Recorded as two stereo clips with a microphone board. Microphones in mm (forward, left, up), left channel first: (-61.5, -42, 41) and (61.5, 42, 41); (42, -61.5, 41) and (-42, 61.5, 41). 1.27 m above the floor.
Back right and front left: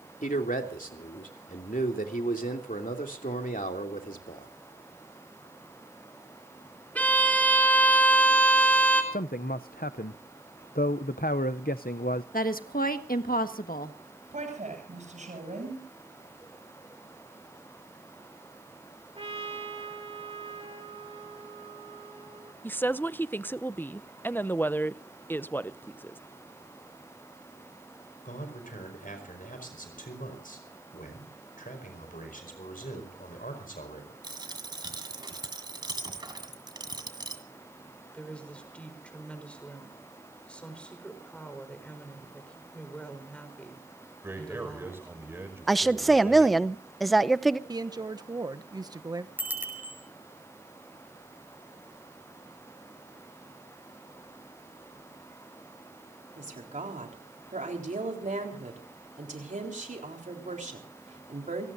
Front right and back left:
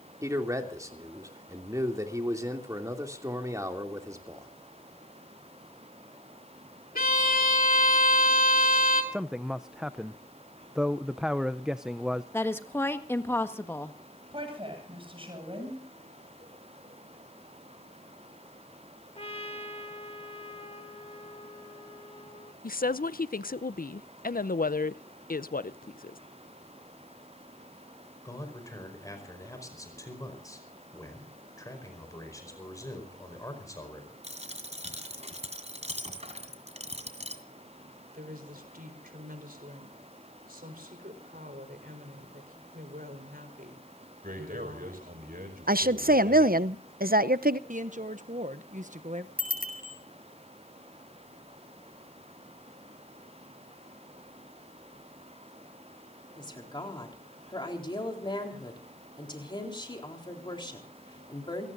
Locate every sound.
0.2 s a man speaking: 170° right, 2.5 m
7.0 s a violin: 65° right, 3 m
9.1 s a man speaking: 150° right, 0.6 m
12.3 s a woman speaking: 130° right, 1.4 m
14.3 s a woman speaking: 70° left, 8.5 m
19.1 s a trumpet: 15° right, 1.9 m
22.6 s a woman speaking: 70° right, 0.6 m
28.2 s a man speaking: 125° right, 5 m
34.2 s a dropped coin: 90° left, 2 m
38.1 s a woman speaking: 130° left, 4 m
44.2 s a man speaking: 110° left, 5.5 m
45.7 s a woman speaking: 125° left, 0.8 m
47.7 s a woman speaking: 95° left, 1.1 m
49.4 s a bicycle bell: 115° left, 5.5 m
56.4 s a woman speaking: straight ahead, 4 m